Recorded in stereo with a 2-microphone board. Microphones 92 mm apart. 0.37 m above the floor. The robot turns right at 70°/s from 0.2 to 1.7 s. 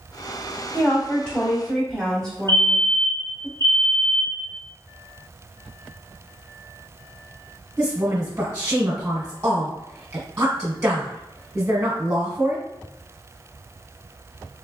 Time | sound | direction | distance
0.7 | a woman speaking | 20° left (ahead or behind) | 1.4 m
2.5 | a fire alarm | 30° left (ahead or behind) | 2.0 m
7.8 | a woman speaking | 20° right (ahead or behind) | 1.4 m